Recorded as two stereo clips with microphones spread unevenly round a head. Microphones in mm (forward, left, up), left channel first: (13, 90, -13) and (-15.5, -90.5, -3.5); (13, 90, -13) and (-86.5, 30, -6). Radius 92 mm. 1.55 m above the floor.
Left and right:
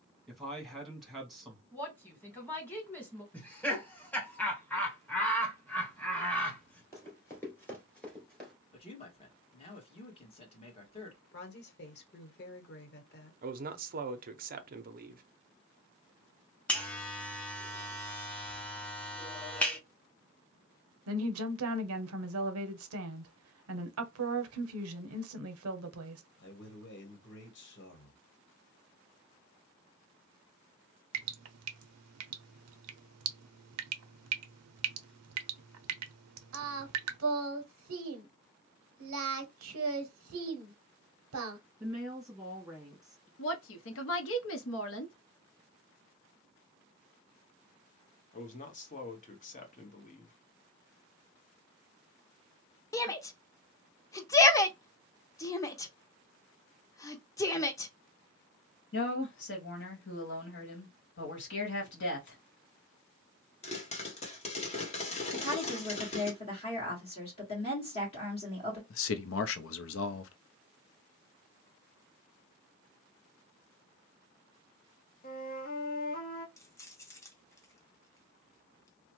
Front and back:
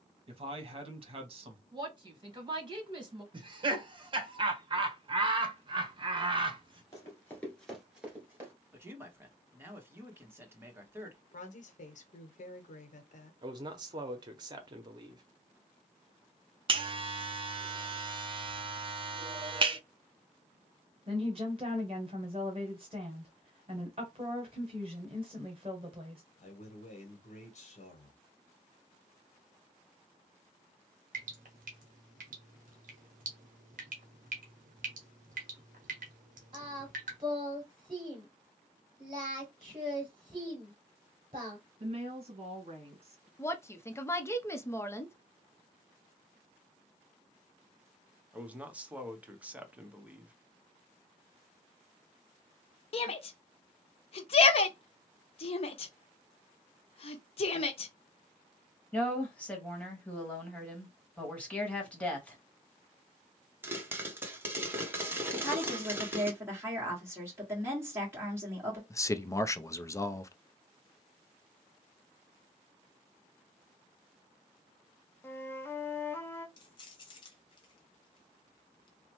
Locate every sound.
0.3 s a man speaking: 170° left, 1.4 m
1.7 s a woman speaking: 160° left, 1.7 m
3.3 s laughter: 165° left, 1.1 m
6.9 s running footsteps: 25° left, 1.6 m; by 8.5 s 170° left, 1.7 m
8.7 s a man speaking: 140° left, 1.3 m
11.3 s a woman speaking: 45° left, 0.9 m
13.4 s a man speaking: 105° right, 0.6 m
16.7 s a buzzer: 165° left, 0.6 m
21.1 s a woman speaking: 85° right, 0.7 m
26.4 s a man speaking: 50° left, 1.0 m
31.1 s dripping: 95° right, 0.5 m
36.5 s singing: 85° right, 0.7 m
41.8 s a woman speaking: 175° left, 1.4 m
43.4 s a woman speaking: 100° left, 0.8 m
48.3 s a man speaking: 130° left, 0.9 m
52.9 s a shout: 10° left, 0.5 m
58.9 s a woman speaking: 110° left, 1.6 m
63.6 s a pop: 140° left, 1.1 m
65.3 s a woman speaking: 140° left, 1.6 m
68.9 s a man speaking: 100° left, 0.6 m
75.2 s a flute: 100° left, 0.6 m
76.6 s keys jangling: 10° left, 0.6 m